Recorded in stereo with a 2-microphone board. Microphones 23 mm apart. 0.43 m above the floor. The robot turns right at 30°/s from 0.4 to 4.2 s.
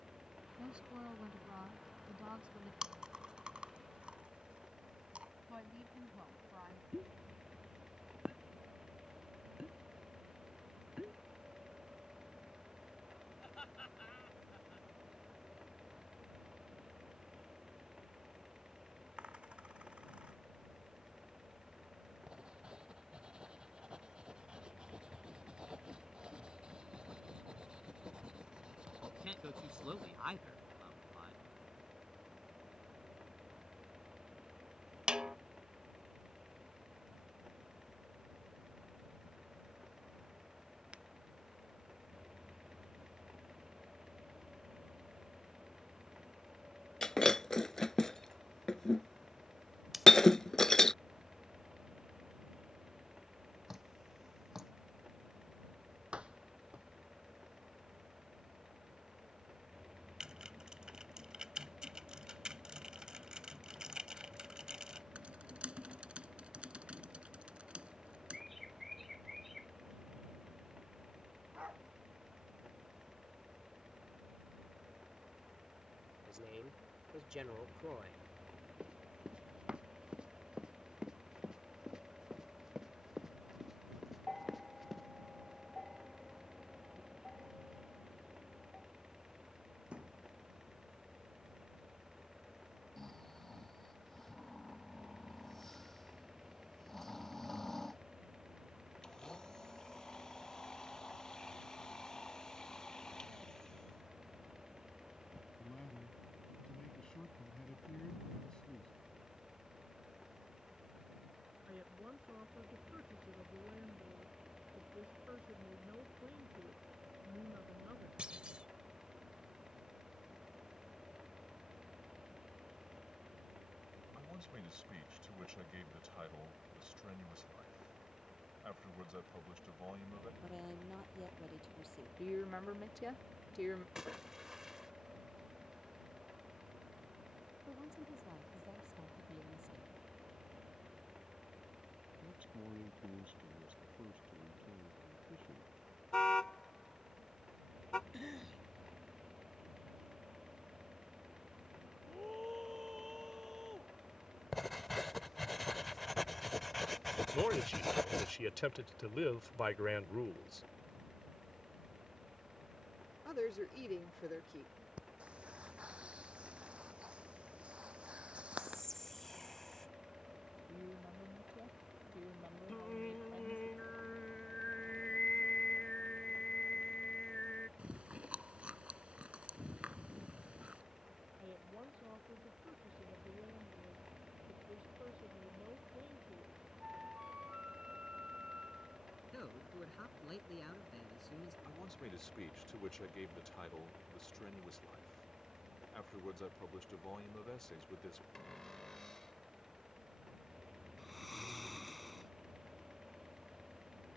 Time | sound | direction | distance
0.6 | a woman speaking | 130° right | ?
2.8 | chewing | 35° right (ahead or behind) | ?
5.5 | a woman speaking | 45° right (ahead or behind) | ?
6.9 | a pop | 40° right (ahead or behind) | ?
13.4 | laughter | 40° left (ahead or behind) | ?
19.2 | a dropped coin | 60° right (ahead or behind) | ?
22.3 | writing | 50° right (ahead or behind) | ?
29.1 | a man speaking | 50° right (ahead or behind) | ?
35.1 | a snare drum | 50° right (ahead or behind) | ?
40.9 | breaking glass | 70° right (ahead or behind) | ?
47.0 | breaking glass | 30° left (ahead or behind) | ?
49.9 | scissors | 10° right (ahead or behind) | ?
53.7 | dripping | 15° right (ahead or behind) | ?
56.1 | a door slam | 60° right (ahead or behind) | ?
60.2 | typing on a keyboard | 40° right (ahead or behind) | ?
65.2 | typing on a keyboard | 80° right | ?
68.3 | a bird | centre (ahead or behind) | ?
71.5 | a dog barking | 85° right | ?
76.3 | a man speaking | 35° right (ahead or behind) | ?
78.8 | running footsteps | 60° right (ahead or behind) | ?
84.3 | a bell | 5° left (ahead or behind) | ?
89.9 | a thud | 70° right (ahead or behind) | ?
93.0 | snoring | 15° left (ahead or behind) | ?
99.0 | a blender | 35° left (ahead or behind) | ?
105.6 | a man speaking | 40° left (ahead or behind) | ?
111.7 | a woman speaking | 80° right | ?
118.2 | a clunk | 60° right (ahead or behind) | ?
124.2 | a man speaking | 45° right (ahead or behind) | ?
130.4 | a woman speaking | 20° right (ahead or behind) | ?
132.2 | a woman speaking | 5° right (ahead or behind) | ?
133.9 | a splash | 30° right (ahead or behind) | ?
137.7 | a woman speaking | 35° right (ahead or behind) | ?
142.2 | a man speaking | 70° right (ahead or behind) | ?
146.1 | a car horn | 40° left (ahead or behind) | ?
148.1 | a cough | 15° right (ahead or behind) | ?
152.1 | a scream | 20° right (ahead or behind) | ?
154.5 | writing | 5° left (ahead or behind) | ?
157.3 | a man speaking | 5° left (ahead or behind) | ?
163.2 | a woman speaking | 10° right (ahead or behind) | ?
165.0 | breathing | 70° right (ahead or behind) | ?
168.6 | whispering | 25° left (ahead or behind) | ?
170.7 | a woman speaking | 65° right (ahead or behind) | ?
172.7 | singing | 40° left (ahead or behind) | ?
177.8 | chewing | 85° right | ?
181.4 | a woman speaking | 70° right (ahead or behind) | ?
186.8 | a flute | 60° right (ahead or behind) | ?
189.3 | a man speaking | 10° left (ahead or behind) | ?
191.7 | a man speaking | 20° left (ahead or behind) | ?
198.3 | a cupboard door | 25° left (ahead or behind) | ?
201.0 | snoring | centre (ahead or behind) | ?